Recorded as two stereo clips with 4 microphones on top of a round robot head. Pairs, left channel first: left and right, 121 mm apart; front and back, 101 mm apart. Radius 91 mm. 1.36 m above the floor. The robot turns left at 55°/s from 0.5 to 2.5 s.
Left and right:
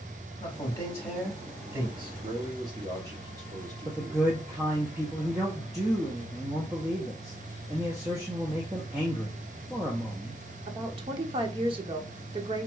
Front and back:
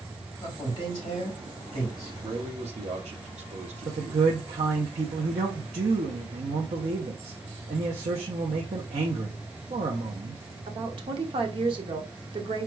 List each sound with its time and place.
0.4 s a man speaking: 40° left, 3.5 m; by 2.1 s 50° right, 3.5 m
2.2 s a man speaking: 140° right, 0.8 m; by 4.8 s 155° right, 0.8 m
3.9 s a man speaking: 165° right, 0.7 m
10.7 s a woman speaking: 140° right, 0.7 m